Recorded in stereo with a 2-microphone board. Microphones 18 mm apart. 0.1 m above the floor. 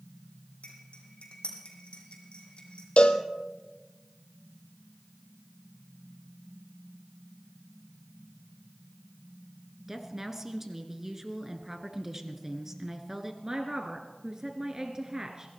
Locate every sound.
0.6 s cutlery clinking: 70° left (ahead or behind), 3 m
3.0 s a cowbell: 70° left (ahead or behind), 1.0 m
9.9 s a woman speaking: 20° right (ahead or behind), 1.2 m
13.4 s a woman speaking: 30° right (ahead or behind), 1.2 m